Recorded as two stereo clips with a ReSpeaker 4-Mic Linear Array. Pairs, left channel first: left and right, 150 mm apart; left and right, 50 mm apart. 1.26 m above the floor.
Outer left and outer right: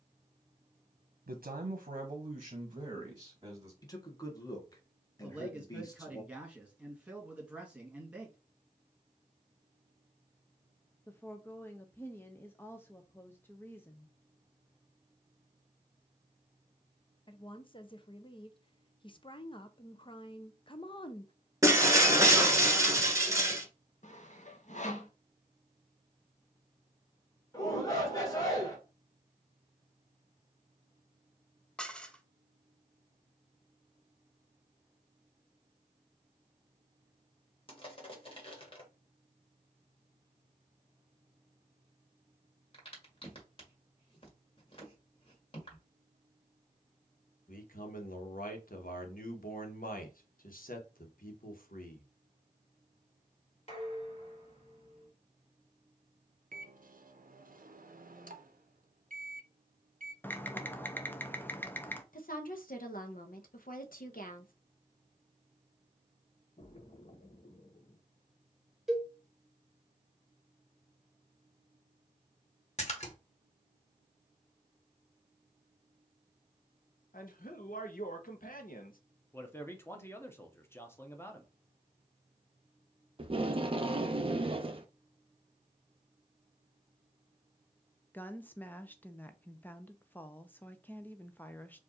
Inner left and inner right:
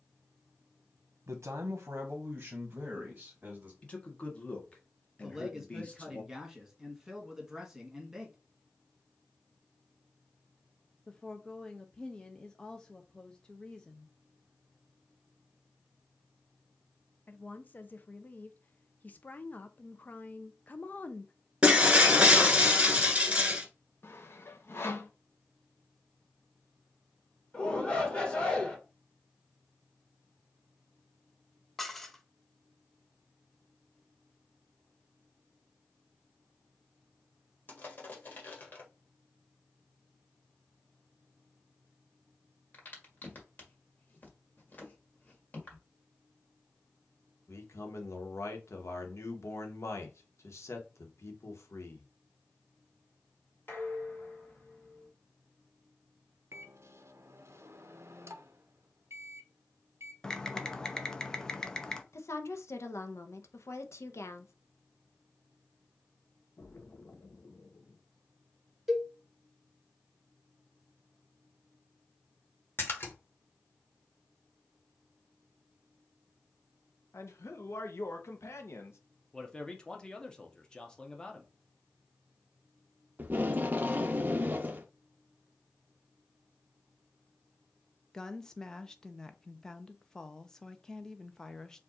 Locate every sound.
1.3 s a man speaking: 80° right, 0.8 m; by 3.7 s 25° right (ahead or behind), 2 m
3.8 s a man speaking: 25° left (ahead or behind), 1.3 m
5.2 s a man speaking: 10° right (ahead or behind), 1.7 m
11.1 s a woman speaking: 15° left (ahead or behind), 0.5 m
17.3 s a woman speaking: 35° left (ahead or behind), 0.6 m
21.6 s breaking glass: 20° right (ahead or behind), 1.2 m
24.0 s sawing: 55° left (ahead or behind), 0.8 m
27.5 s a shout: 25° left (ahead or behind), 1.8 m
31.8 s dishes clattering: 5° left (ahead or behind), 0.6 m
37.7 s crushing: 35° left (ahead or behind), 1.6 m
42.7 s a crack: 40° left (ahead or behind), 1.6 m
47.5 s a man speaking: 70° left (ahead or behind), 1.1 m
53.7 s dishes clattering: 45° left (ahead or behind), 1.9 m
56.5 s a microwave: 70° right (ahead or behind), 0.6 m
60.2 s typing on a keyboard: 15° left (ahead or behind), 0.5 m
62.1 s a woman speaking: 70° left (ahead or behind), 0.7 m
66.6 s a splash: 45° left (ahead or behind), 0.9 m
68.9 s a cowbell: centre (ahead or behind), 1.3 m
72.8 s a splash: 45° left (ahead or behind), 1.3 m
77.1 s a man speaking: 70° left (ahead or behind), 0.9 m
79.3 s a man speaking: 15° left (ahead or behind), 0.9 m
83.2 s tape being pulled: 35° right (ahead or behind), 0.6 m
88.1 s a woman speaking: 10° left (ahead or behind), 0.6 m